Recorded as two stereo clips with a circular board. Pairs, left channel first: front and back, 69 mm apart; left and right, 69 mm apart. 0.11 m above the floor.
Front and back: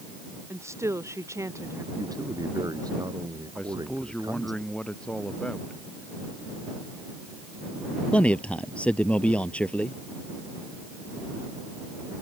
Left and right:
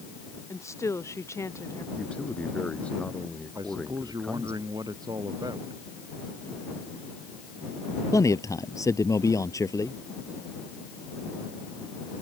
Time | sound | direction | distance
0.5 | a woman speaking | 135° left | ?
2.0 | a man speaking | 160° left | ?
3.5 | a man speaking | 75° right | ?
8.1 | a man speaking | 70° left | ?